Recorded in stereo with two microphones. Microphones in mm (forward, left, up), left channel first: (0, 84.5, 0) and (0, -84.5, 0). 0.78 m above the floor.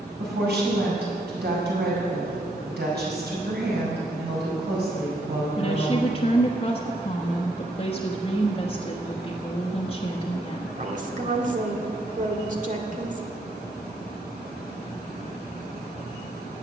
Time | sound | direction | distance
0.2 | a woman speaking | 80° right | 5 m
5.6 | a woman speaking | 35° left (ahead or behind) | 1.2 m
10.8 | a woman speaking | 50° right (ahead or behind) | 1.8 m